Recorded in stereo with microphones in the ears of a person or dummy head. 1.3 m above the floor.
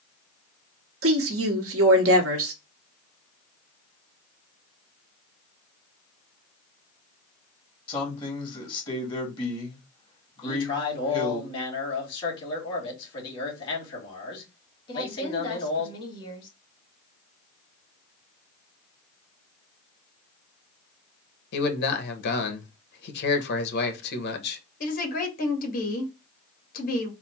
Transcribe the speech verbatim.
Please use your endeavors. Some things that stay there be. He tried all hill. manner of circular orbits for the Earth and for Mars, it placing them in all for many years. He would not have gone. He cared for his wife too much. It is a great thing to be, to be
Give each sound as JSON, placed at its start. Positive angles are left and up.
{"t": 1.0, "sound": "a woman speaking", "side_deg": -65, "distance_m": 1.2}
{"t": 7.9, "sound": "a man speaking", "side_deg": 15, "distance_m": 2.0}
{"t": 10.4, "sound": "a man speaking", "side_deg": 20, "distance_m": 2.5}
{"t": 14.9, "sound": "a woman speaking", "side_deg": 15, "distance_m": 2.5}
{"t": 21.5, "sound": "a man speaking", "side_deg": 50, "distance_m": 1.2}
{"t": 24.8, "sound": "a woman speaking", "side_deg": 40, "distance_m": 1.7}